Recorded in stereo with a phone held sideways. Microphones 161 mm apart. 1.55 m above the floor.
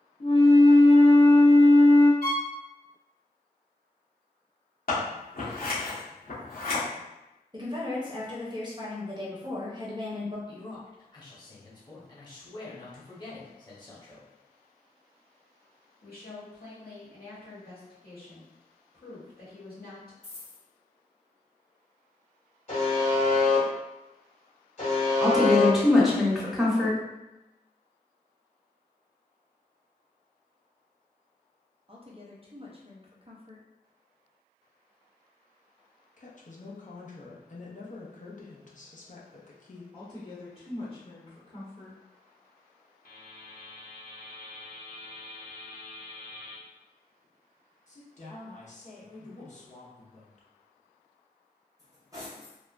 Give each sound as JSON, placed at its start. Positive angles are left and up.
{"t": 0.2, "sound": "a flute", "side_deg": 40, "distance_m": 0.5}
{"t": 2.2, "sound": "a violin", "side_deg": 85, "distance_m": 1.4}
{"t": 4.9, "sound": "scissors", "side_deg": 65, "distance_m": 1.1}
{"t": 7.5, "sound": "a woman speaking", "side_deg": -25, "distance_m": 0.7}
{"t": 10.5, "sound": "a man speaking", "side_deg": 25, "distance_m": 0.9}
{"t": 16.0, "sound": "a woman speaking", "side_deg": 70, "distance_m": 1.4}
{"t": 20.2, "sound": "a dropped coin", "side_deg": 35, "distance_m": 1.1}
{"t": 22.7, "sound": "a buzzer", "side_deg": 45, "distance_m": 1.6}
{"t": 25.2, "sound": "a woman speaking", "side_deg": 0, "distance_m": 1.0}
{"t": 31.9, "sound": "a woman speaking", "side_deg": -35, "distance_m": 0.7}
{"t": 36.2, "sound": "a woman speaking", "side_deg": 50, "distance_m": 0.6}
{"t": 39.9, "sound": "a woman speaking", "side_deg": 35, "distance_m": 0.9}
{"t": 43.0, "sound": "a buzzer", "side_deg": 70, "distance_m": 0.7}
{"t": 47.9, "sound": "a woman speaking", "side_deg": 50, "distance_m": 0.8}
{"t": 51.8, "sound": "cutlery clinking", "side_deg": -20, "distance_m": 0.9}